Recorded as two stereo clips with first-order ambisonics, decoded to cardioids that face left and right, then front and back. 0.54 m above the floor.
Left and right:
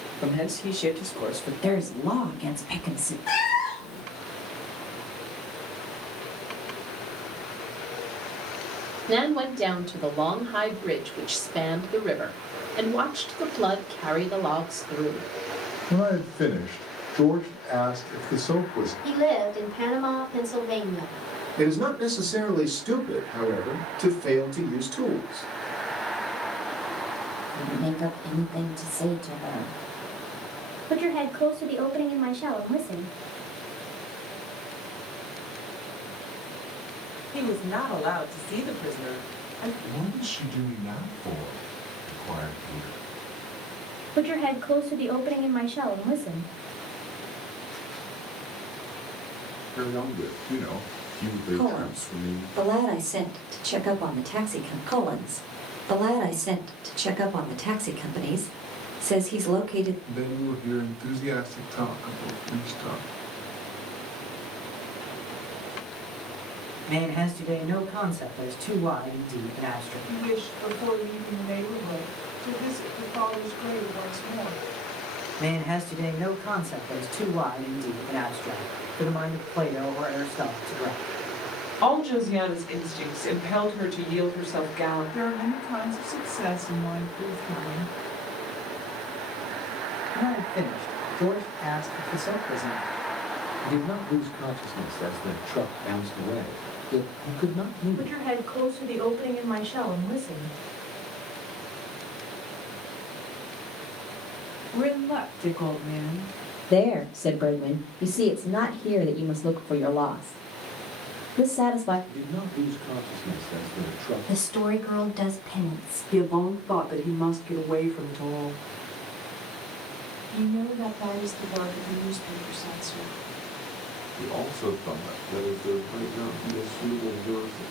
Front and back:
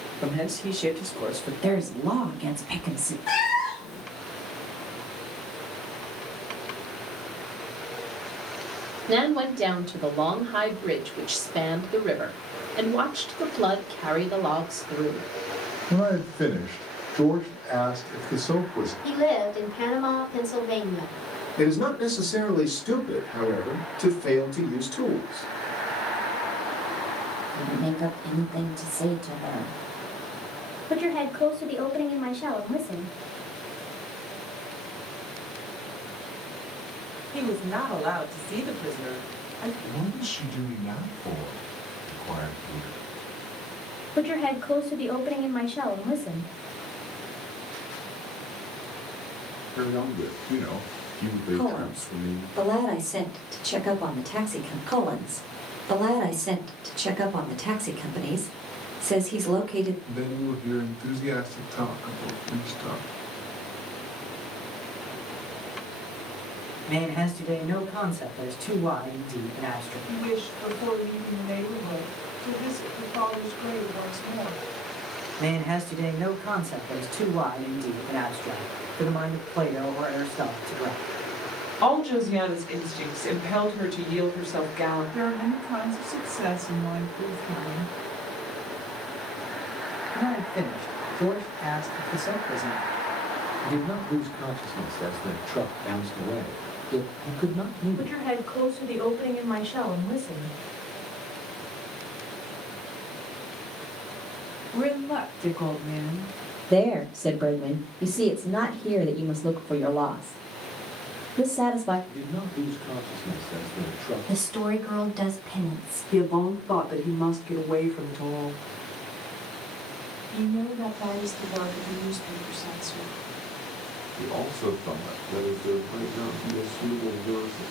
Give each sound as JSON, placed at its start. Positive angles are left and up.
{"t": 0.2, "sound": "a man speaking", "azimuth_deg": 110, "distance_m": 1.0}
{"t": 1.6, "sound": "a woman speaking", "azimuth_deg": 140, "distance_m": 0.8}
{"t": 3.3, "sound": "a cat meowing", "azimuth_deg": 55, "distance_m": 0.7}
{"t": 9.1, "sound": "a woman speaking", "azimuth_deg": -150, "distance_m": 0.8}
{"t": 15.9, "sound": "a man speaking", "azimuth_deg": 85, "distance_m": 0.9}
{"t": 19.0, "sound": "a woman speaking", "azimuth_deg": 20, "distance_m": 1.2}
{"t": 21.6, "sound": "a man speaking", "azimuth_deg": -40, "distance_m": 1.1}
{"t": 27.5, "sound": "a woman speaking", "azimuth_deg": -160, "distance_m": 1.6}
{"t": 30.9, "sound": "a woman speaking", "azimuth_deg": -80, "distance_m": 1.0}
{"t": 37.3, "sound": "a woman speaking", "azimuth_deg": 100, "distance_m": 1.2}
{"t": 39.8, "sound": "a man speaking", "azimuth_deg": -55, "distance_m": 1.3}
{"t": 44.2, "sound": "a woman speaking", "azimuth_deg": -65, "distance_m": 0.9}
{"t": 49.8, "sound": "a man speaking", "azimuth_deg": 15, "distance_m": 1.3}
{"t": 51.5, "sound": "a woman speaking", "azimuth_deg": -80, "distance_m": 1.1}
{"t": 54.9, "sound": "a woman speaking", "azimuth_deg": -120, "distance_m": 0.9}
{"t": 60.0, "sound": "a man speaking", "azimuth_deg": -120, "distance_m": 1.1}
{"t": 66.9, "sound": "a man speaking", "azimuth_deg": -80, "distance_m": 1.7}
{"t": 70.1, "sound": "a woman speaking", "azimuth_deg": -50, "distance_m": 1.4}
{"t": 75.4, "sound": "a man speaking", "azimuth_deg": 160, "distance_m": 0.7}
{"t": 81.8, "sound": "a woman speaking", "azimuth_deg": 60, "distance_m": 1.2}
{"t": 85.1, "sound": "a woman speaking", "azimuth_deg": 165, "distance_m": 0.8}
{"t": 90.2, "sound": "a man speaking", "azimuth_deg": 70, "distance_m": 0.6}
{"t": 93.6, "sound": "a man speaking", "azimuth_deg": 90, "distance_m": 0.8}
{"t": 98.0, "sound": "a woman speaking", "azimuth_deg": -80, "distance_m": 1.6}
{"t": 104.7, "sound": "a woman speaking", "azimuth_deg": 65, "distance_m": 0.7}
{"t": 106.7, "sound": "a woman speaking", "azimuth_deg": 90, "distance_m": 0.7}
{"t": 112.1, "sound": "a man speaking", "azimuth_deg": -75, "distance_m": 0.8}
{"t": 114.3, "sound": "a woman speaking", "azimuth_deg": 105, "distance_m": 1.1}
{"t": 116.1, "sound": "a woman speaking", "azimuth_deg": 30, "distance_m": 1.3}
{"t": 120.3, "sound": "a woman speaking", "azimuth_deg": -130, "distance_m": 1.3}
{"t": 124.2, "sound": "a man speaking", "azimuth_deg": -165, "distance_m": 1.6}